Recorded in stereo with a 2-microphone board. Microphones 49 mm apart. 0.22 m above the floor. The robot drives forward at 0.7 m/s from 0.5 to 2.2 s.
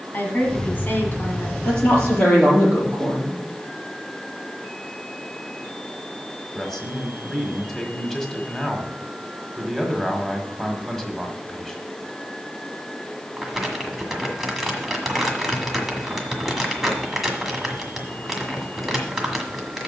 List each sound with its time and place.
0.1 s a woman speaking: 45° left (ahead or behind), 2 m; by 1.5 s 40° left (ahead or behind), 2 m
1.6 s a woman speaking: 30° left (ahead or behind), 6 m
6.5 s a man speaking: 5° left (ahead or behind), 1.4 m
13.4 s crumpling: 5° right (ahead or behind), 1.6 m